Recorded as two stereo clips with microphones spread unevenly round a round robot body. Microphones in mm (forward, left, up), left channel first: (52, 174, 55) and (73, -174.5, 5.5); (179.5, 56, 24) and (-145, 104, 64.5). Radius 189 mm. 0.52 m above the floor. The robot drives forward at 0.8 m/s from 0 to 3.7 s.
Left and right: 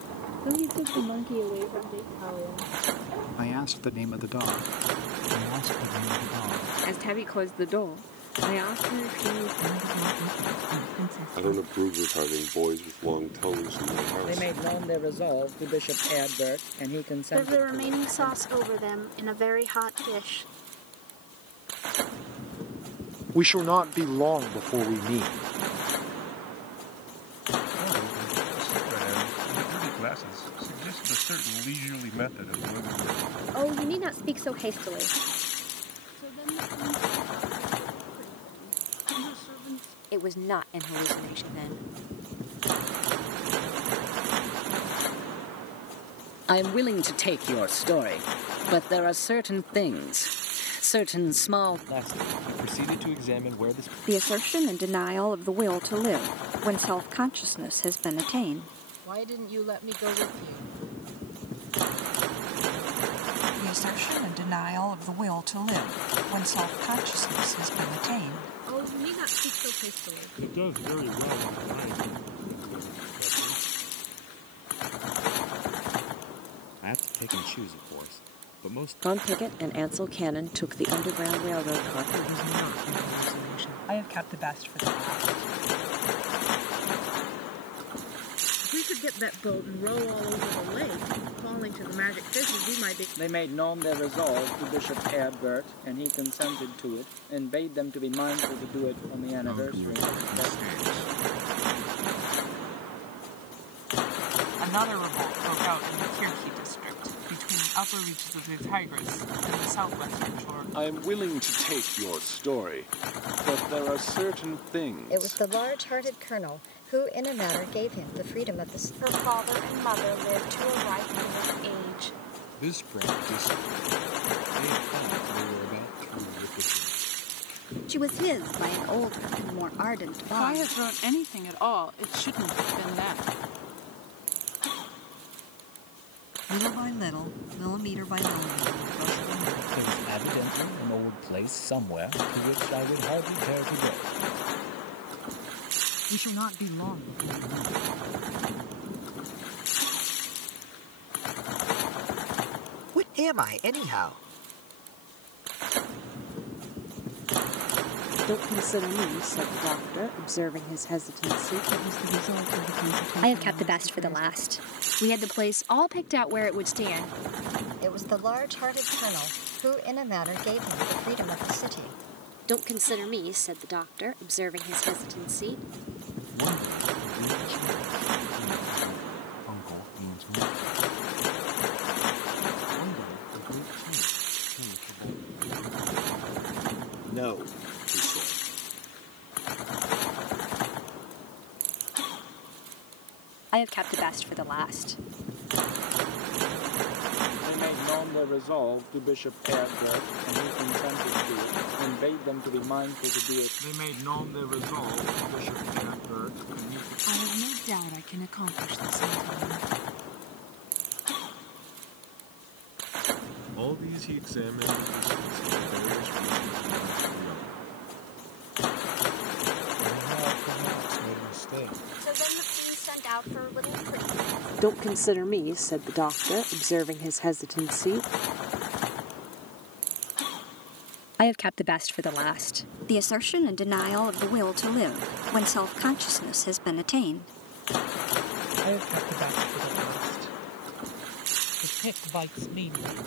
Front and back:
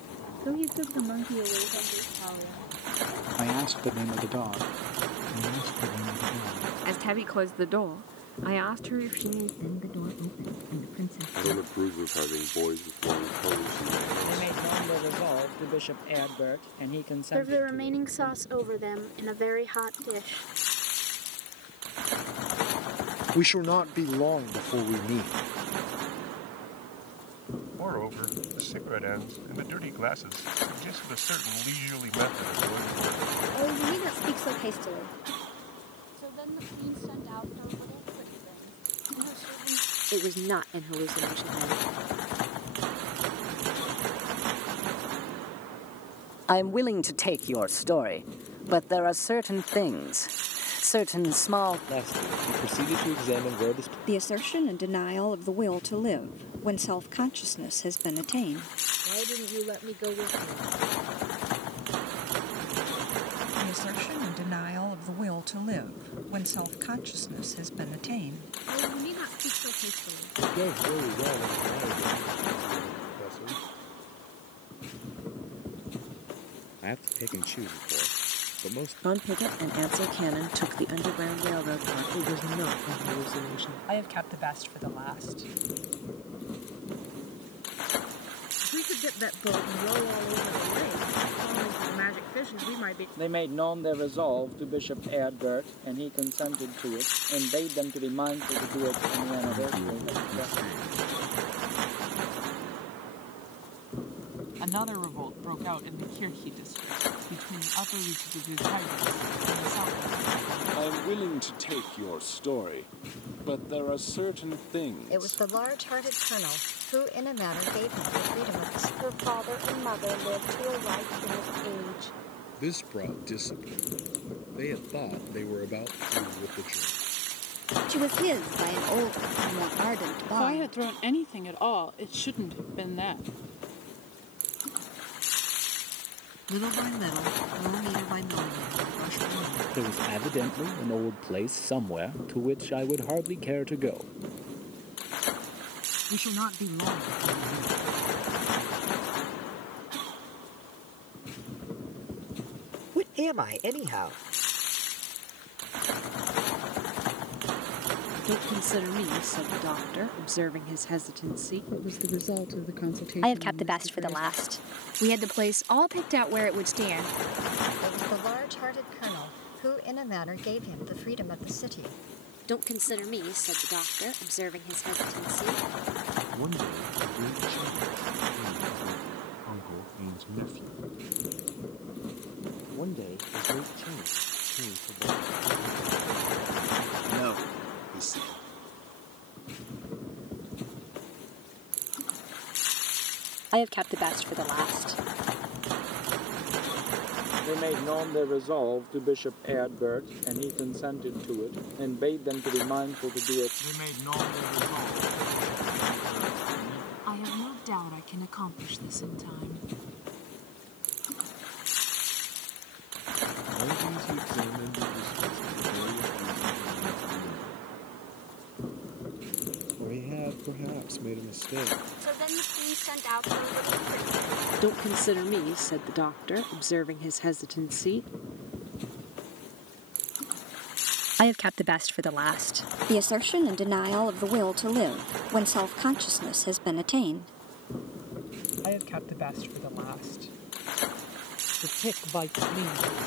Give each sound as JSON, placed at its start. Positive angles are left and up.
{"t": 0.5, "sound": "a woman speaking", "azimuth_deg": -110}
{"t": 3.4, "sound": "a man speaking", "azimuth_deg": 65}
{"t": 5.3, "sound": "a man speaking", "azimuth_deg": -80}
{"t": 6.8, "sound": "a woman speaking", "azimuth_deg": 150}
{"t": 9.6, "sound": "a woman speaking", "azimuth_deg": -70}
{"t": 11.4, "sound": "a man speaking", "azimuth_deg": -40}
{"t": 14.2, "sound": "a man speaking", "azimuth_deg": 30}
{"t": 17.3, "sound": "a woman speaking", "azimuth_deg": -125}
{"t": 23.4, "sound": "a man speaking", "azimuth_deg": -15}
{"t": 27.8, "sound": "a man speaking", "azimuth_deg": 160}
{"t": 33.5, "sound": "a woman speaking", "azimuth_deg": -15}
{"t": 36.2, "sound": "a woman speaking", "azimuth_deg": 155}
{"t": 40.1, "sound": "a woman speaking", "azimuth_deg": 120}
{"t": 46.5, "sound": "a man speaking", "azimuth_deg": 50}
{"t": 51.9, "sound": "a man speaking", "azimuth_deg": 60}
{"t": 54.1, "sound": "a woman speaking", "azimuth_deg": -20}
{"t": 59.0, "sound": "a woman speaking", "azimuth_deg": -125}
{"t": 63.6, "sound": "a woman speaking", "azimuth_deg": -125}
{"t": 68.7, "sound": "a woman speaking", "azimuth_deg": -65}
{"t": 70.4, "sound": "a man speaking", "azimuth_deg": 50}
{"t": 76.8, "sound": "a man speaking", "azimuth_deg": 50}
{"t": 79.0, "sound": "a woman speaking", "azimuth_deg": -160}
{"t": 82.1, "sound": "a woman speaking", "azimuth_deg": 70}
{"t": 83.9, "sound": "a woman speaking", "azimuth_deg": 180}
{"t": 88.6, "sound": "a woman speaking", "azimuth_deg": 35}
{"t": 93.2, "sound": "a man speaking", "azimuth_deg": 105}
{"t": 99.5, "sound": "a man speaking", "azimuth_deg": -125}
{"t": 104.6, "sound": "a woman speaking", "azimuth_deg": -115}
{"t": 110.7, "sound": "a man speaking", "azimuth_deg": -10}
{"t": 115.1, "sound": "a woman speaking", "azimuth_deg": 30}
{"t": 119.0, "sound": "a woman speaking", "azimuth_deg": -105}
{"t": 122.6, "sound": "a man speaking", "azimuth_deg": 50}
{"t": 127.9, "sound": "a woman speaking", "azimuth_deg": 125}
{"t": 130.3, "sound": "a woman speaking", "azimuth_deg": 55}
{"t": 136.5, "sound": "a woman speaking", "azimuth_deg": 40}
{"t": 139.7, "sound": "a man speaking", "azimuth_deg": 85}
{"t": 146.1, "sound": "a man speaking", "azimuth_deg": 135}
{"t": 152.9, "sound": "a man speaking", "azimuth_deg": -115}
{"t": 158.3, "sound": "a woman speaking", "azimuth_deg": 180}
{"t": 161.7, "sound": "a woman speaking", "azimuth_deg": 55}
{"t": 163.2, "sound": "a woman speaking", "azimuth_deg": -85}
{"t": 165.0, "sound": "a woman speaking", "azimuth_deg": 135}
{"t": 167.8, "sound": "a woman speaking", "azimuth_deg": -60}
{"t": 172.5, "sound": "a woman speaking", "azimuth_deg": -45}
{"t": 176.3, "sound": "a man speaking", "azimuth_deg": 135}
{"t": 182.7, "sound": "a man speaking", "azimuth_deg": 55}
{"t": 187.0, "sound": "a man speaking", "azimuth_deg": 165}
{"t": 193.5, "sound": "a woman speaking", "azimuth_deg": 95}
{"t": 197.4, "sound": "a man speaking", "azimuth_deg": 90}
{"t": 203.6, "sound": "a man speaking", "azimuth_deg": -50}
{"t": 207.1, "sound": "a woman speaking", "azimuth_deg": 30}
{"t": 213.6, "sound": "a man speaking", "azimuth_deg": -70}
{"t": 219.8, "sound": "a man speaking", "azimuth_deg": 110}
{"t": 222.0, "sound": "a woman speaking", "azimuth_deg": 135}
{"t": 224.6, "sound": "a woman speaking", "azimuth_deg": 5}
{"t": 231.2, "sound": "a woman speaking", "azimuth_deg": 145}
{"t": 232.9, "sound": "a woman speaking", "azimuth_deg": 95}
{"t": 238.6, "sound": "a woman speaking", "azimuth_deg": -30}
{"t": 241.6, "sound": "a man speaking", "azimuth_deg": 75}